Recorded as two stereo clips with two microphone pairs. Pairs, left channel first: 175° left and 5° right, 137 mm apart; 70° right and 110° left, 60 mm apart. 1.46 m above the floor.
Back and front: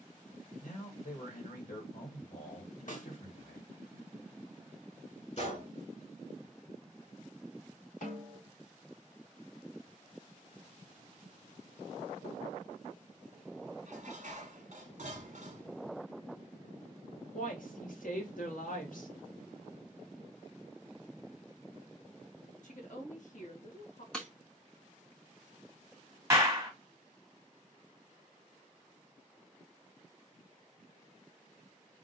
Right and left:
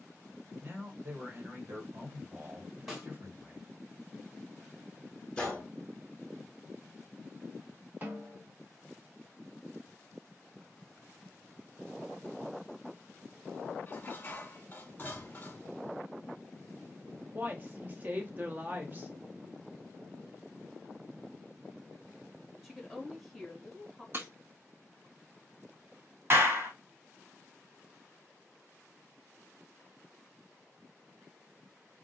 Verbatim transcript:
Now they were entering their own ball in a different way. Twice he saved their lives. She could only hear little hops.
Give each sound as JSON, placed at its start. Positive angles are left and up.
{"t": 0.6, "sound": "a man speaking", "azimuth_deg": 165, "distance_m": 1.8}
{"t": 2.9, "sound": "a snare drum", "azimuth_deg": -165, "distance_m": 1.7}
{"t": 5.4, "sound": "a gunshot", "azimuth_deg": -145, "distance_m": 2.0}
{"t": 8.0, "sound": "a snare drum", "azimuth_deg": 165, "distance_m": 2.5}
{"t": 13.9, "sound": "dishes clattering", "azimuth_deg": -20, "distance_m": 1.0}
{"t": 17.3, "sound": "a woman speaking", "azimuth_deg": 165, "distance_m": 1.3}
{"t": 22.6, "sound": "a woman speaking", "azimuth_deg": -160, "distance_m": 1.5}
{"t": 24.1, "sound": "breaking glass", "azimuth_deg": 95, "distance_m": 1.0}
{"t": 26.3, "sound": "a clap", "azimuth_deg": 65, "distance_m": 1.7}